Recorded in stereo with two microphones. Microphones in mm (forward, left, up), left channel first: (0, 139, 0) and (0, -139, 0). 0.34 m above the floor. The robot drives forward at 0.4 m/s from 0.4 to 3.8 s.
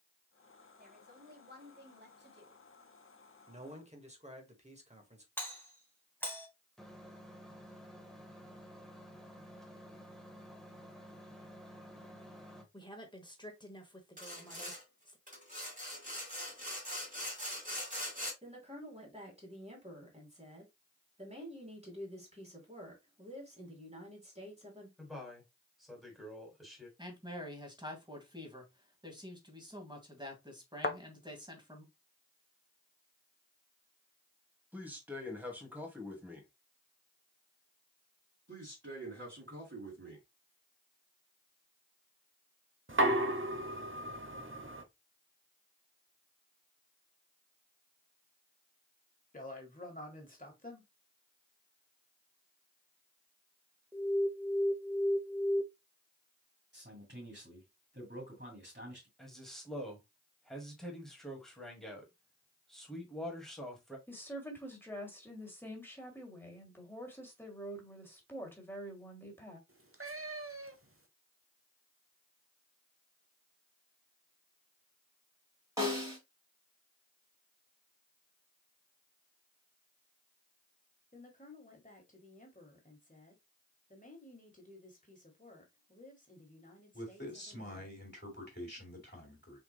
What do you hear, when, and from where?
0.8 s a woman speaking: 35° right (ahead or behind), 2.5 m; by 2.6 s 40° right (ahead or behind), 2.0 m
3.5 s a man speaking: 25° right (ahead or behind), 1.2 m
5.4 s a doorbell: 5° left (ahead or behind), 1.4 m
6.8 s a microwave: centre (ahead or behind), 1.1 m
12.7 s a woman speaking: 15° left (ahead or behind), 1.2 m
14.2 s sawing: 30° right (ahead or behind), 2 m
18.4 s a woman speaking: 25° right (ahead or behind), 2.5 m
25.0 s a man speaking: centre (ahead or behind), 2.5 m
27.0 s a man speaking: 15° right (ahead or behind), 1.7 m
30.8 s a thud: 35° left (ahead or behind), 0.6 m
34.7 s a man speaking: 5° right (ahead or behind), 1.9 m
38.5 s a man speaking: 45° right (ahead or behind), 3 m
42.9 s knocking: 45° right (ahead or behind), 0.8 m
49.3 s a man speaking: 30° left (ahead or behind), 1.3 m
53.9 s an alarm: 5° right (ahead or behind), 0.6 m
56.7 s a man speaking: 35° right (ahead or behind), 2.5 m
59.2 s a man speaking: centre (ahead or behind), 1.8 m
64.1 s a woman speaking: 10° left (ahead or behind), 1.7 m
69.7 s a cat meowing: 50° right (ahead or behind), 0.8 m
75.8 s a snare drum: 10° right (ahead or behind), 2.5 m
81.1 s a woman speaking: 30° left (ahead or behind), 1.4 m
86.9 s a man speaking: 40° left (ahead or behind), 2.5 m